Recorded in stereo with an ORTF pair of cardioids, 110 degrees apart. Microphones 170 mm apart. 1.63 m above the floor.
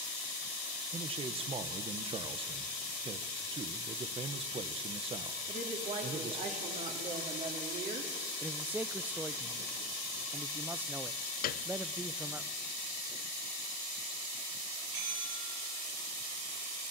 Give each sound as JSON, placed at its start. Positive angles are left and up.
{"t": 0.9, "sound": "a man speaking", "azimuth_deg": -35, "distance_m": 1.3}
{"t": 5.5, "sound": "a woman speaking", "azimuth_deg": -45, "distance_m": 4.0}
{"t": 8.4, "sound": "a man speaking", "azimuth_deg": -10, "distance_m": 0.8}
{"t": 11.4, "sound": "a piano", "azimuth_deg": 65, "distance_m": 0.6}
{"t": 14.9, "sound": "a bell", "azimuth_deg": -65, "distance_m": 9.0}